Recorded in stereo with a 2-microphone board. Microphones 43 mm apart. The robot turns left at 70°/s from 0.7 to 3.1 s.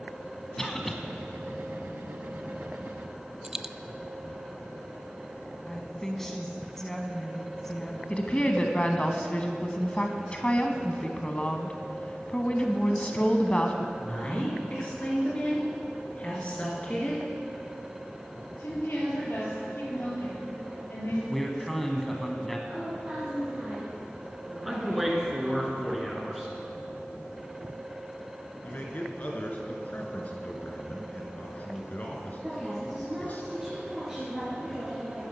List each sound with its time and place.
0.6 s a cough: 10° left (ahead or behind), 1.1 m; by 1.0 s centre (ahead or behind), 1.1 m
3.4 s a dropped coin: 15° right (ahead or behind), 0.5 m
5.7 s a woman speaking: 10° left (ahead or behind), 1.2 m
8.1 s a woman speaking: 30° left (ahead or behind), 1.1 m
14.0 s a woman speaking: 30° left (ahead or behind), 3 m
18.6 s a woman speaking: 60° left (ahead or behind), 4 m
21.3 s a man speaking: 5° left (ahead or behind), 1.1 m
22.7 s a woman speaking: 25° right (ahead or behind), 2.5 m
24.6 s a man speaking: 5° right (ahead or behind), 2.5 m
28.6 s a man speaking: 40° left (ahead or behind), 2.0 m
32.4 s a woman speaking: 10° right (ahead or behind), 3 m